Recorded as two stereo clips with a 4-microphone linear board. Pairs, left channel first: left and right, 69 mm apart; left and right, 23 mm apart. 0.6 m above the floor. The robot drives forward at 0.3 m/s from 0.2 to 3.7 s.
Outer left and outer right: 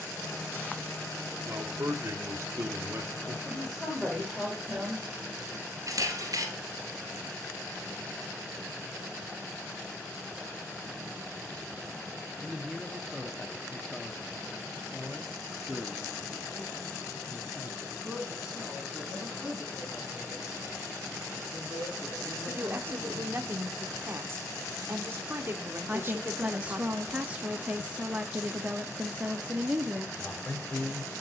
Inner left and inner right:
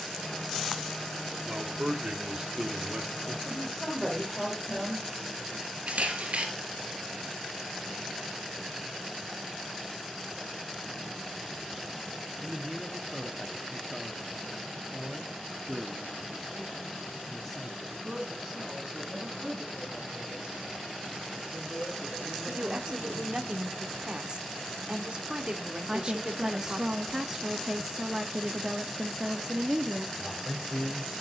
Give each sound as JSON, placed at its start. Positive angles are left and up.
{"t": 1.4, "sound": "a man speaking", "side_deg": -45, "distance_m": 1.0}
{"t": 3.5, "sound": "a woman speaking", "side_deg": -10, "distance_m": 2.5}
{"t": 5.9, "sound": "a camera shutter", "side_deg": -60, "distance_m": 2.0}
{"t": 12.4, "sound": "a man speaking", "side_deg": 10, "distance_m": 1.0}
{"t": 17.9, "sound": "a woman speaking", "side_deg": -15, "distance_m": 5.5}
{"t": 22.5, "sound": "a woman speaking", "side_deg": -35, "distance_m": 1.0}
{"t": 25.9, "sound": "a woman speaking", "side_deg": -20, "distance_m": 0.6}
{"t": 30.2, "sound": "a man speaking", "side_deg": 25, "distance_m": 2.0}